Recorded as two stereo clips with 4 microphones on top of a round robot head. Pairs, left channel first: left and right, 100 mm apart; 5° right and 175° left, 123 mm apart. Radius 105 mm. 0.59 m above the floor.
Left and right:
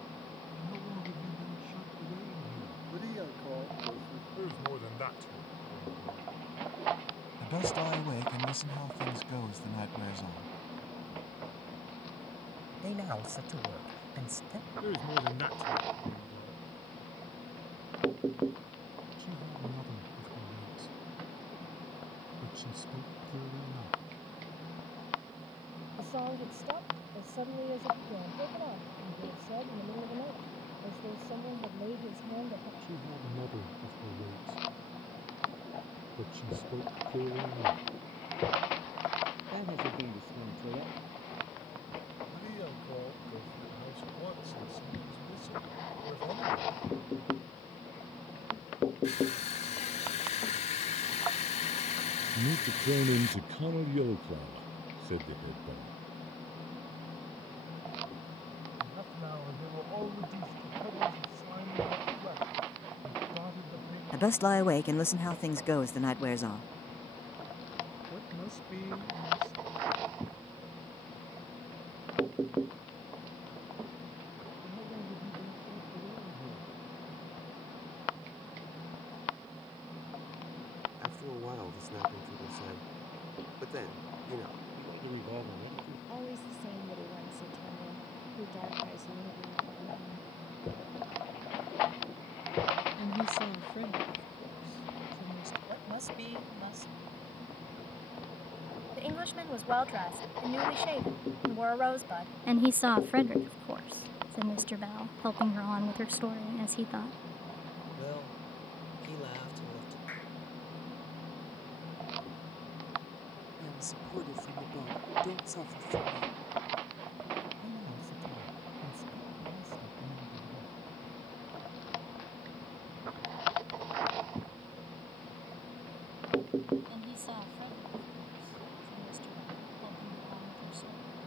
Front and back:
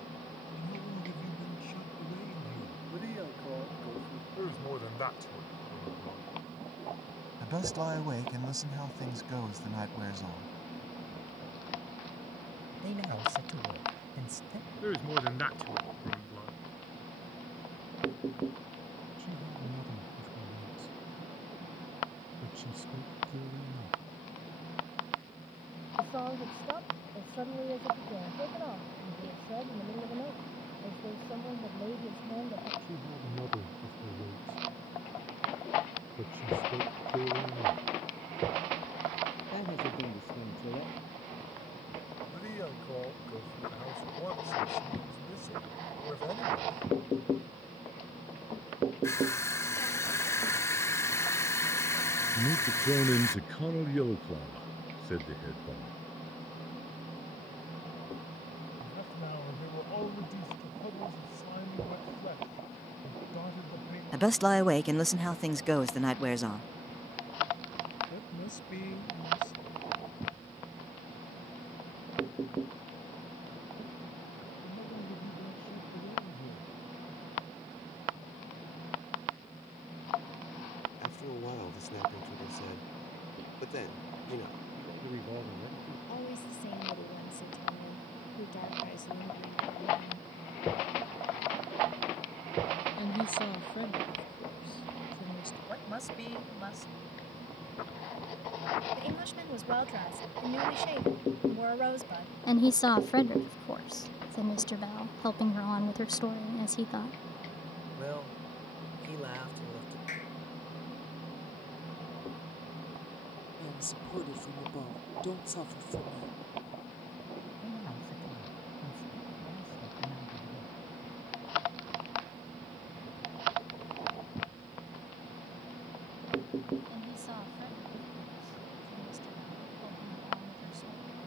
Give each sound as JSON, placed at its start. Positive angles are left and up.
{"t": 0.6, "sound": "a man speaking", "azimuth_deg": -5}
{"t": 2.9, "sound": "a man speaking", "azimuth_deg": -120}
{"t": 4.3, "sound": "a man speaking", "azimuth_deg": 55}
{"t": 7.4, "sound": "a man speaking", "azimuth_deg": 115}
{"t": 12.8, "sound": "a man speaking", "azimuth_deg": -155}
{"t": 14.8, "sound": "a man speaking", "azimuth_deg": 80}
{"t": 19.2, "sound": "a man speaking", "azimuth_deg": -130}
{"t": 26.0, "sound": "a woman speaking", "azimuth_deg": -105}
{"t": 32.8, "sound": "a man speaking", "azimuth_deg": -110}
{"t": 39.5, "sound": "a woman speaking", "azimuth_deg": -55}
{"t": 42.3, "sound": "a man speaking", "azimuth_deg": 65}
{"t": 49.0, "sound": "crushing", "azimuth_deg": 65}
{"t": 52.4, "sound": "a man speaking", "azimuth_deg": -90}
{"t": 58.8, "sound": "a man speaking", "azimuth_deg": -30}
{"t": 64.1, "sound": "a man speaking", "azimuth_deg": 85}
{"t": 68.1, "sound": "a woman speaking", "azimuth_deg": 5}
{"t": 74.6, "sound": "a man speaking", "azimuth_deg": -10}
{"t": 81.0, "sound": "a man speaking", "azimuth_deg": -25}
{"t": 84.8, "sound": "a man speaking", "azimuth_deg": -120}
{"t": 86.1, "sound": "a woman speaking", "azimuth_deg": -5}
{"t": 93.0, "sound": "a woman speaking", "azimuth_deg": 45}
{"t": 95.7, "sound": "a woman speaking", "azimuth_deg": -95}
{"t": 99.0, "sound": "a woman speaking", "azimuth_deg": -165}
{"t": 102.5, "sound": "a woman speaking", "azimuth_deg": -30}
{"t": 108.0, "sound": "a man speaking", "azimuth_deg": 105}
{"t": 110.1, "sound": "a clap", "azimuth_deg": 15}
{"t": 113.6, "sound": "a woman speaking", "azimuth_deg": 35}
{"t": 117.6, "sound": "a man speaking", "azimuth_deg": -85}
{"t": 126.9, "sound": "a woman speaking", "azimuth_deg": -120}